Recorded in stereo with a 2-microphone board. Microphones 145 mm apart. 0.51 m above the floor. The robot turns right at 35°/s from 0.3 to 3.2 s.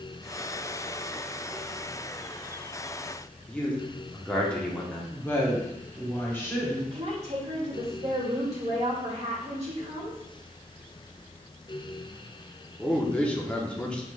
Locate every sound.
3.5 s a man speaking: 10° left (ahead or behind), 0.9 m
5.1 s a woman speaking: 15° left (ahead or behind), 1.4 m
6.9 s a woman speaking: 50° right (ahead or behind), 1.9 m
12.8 s a man speaking: 5° left (ahead or behind), 0.8 m